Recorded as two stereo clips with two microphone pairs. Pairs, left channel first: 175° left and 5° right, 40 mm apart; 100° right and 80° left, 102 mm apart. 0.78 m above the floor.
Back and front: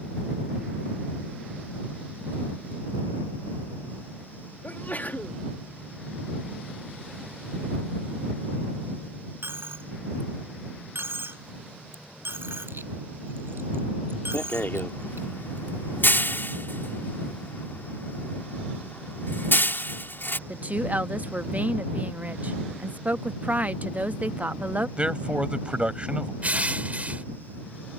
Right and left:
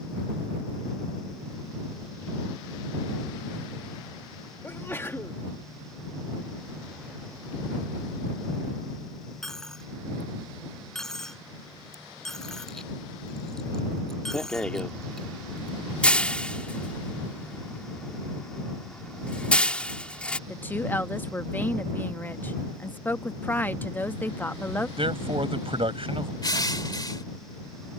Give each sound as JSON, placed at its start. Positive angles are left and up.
{"t": 4.6, "sound": "a sneeze", "azimuth_deg": -165}
{"t": 9.4, "sound": "a dropped coin", "azimuth_deg": -15}
{"t": 14.3, "sound": "a rattle", "azimuth_deg": 180}
{"t": 20.5, "sound": "a woman speaking", "azimuth_deg": -40}
{"t": 25.0, "sound": "a man speaking", "azimuth_deg": 55}
{"t": 26.4, "sound": "crushing", "azimuth_deg": -55}